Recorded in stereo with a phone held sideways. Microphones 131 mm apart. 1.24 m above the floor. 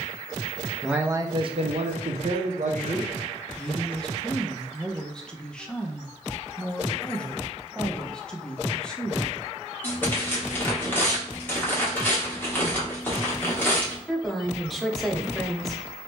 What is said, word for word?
My life has been one of fulfilled like this. It is plain, always to be shunned, more pleasure, always to be pursued. Her blind and short-sighted friends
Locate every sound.
0.8 s a man speaking: 5° right (ahead or behind), 0.5 m; by 3.1 s 80° right, 1.3 m
3.6 s a woman speaking: 5° left (ahead or behind), 0.6 m
9.8 s tearing paper: 15° left (ahead or behind), 1.4 m
14.1 s a woman speaking: centre (ahead or behind), 0.8 m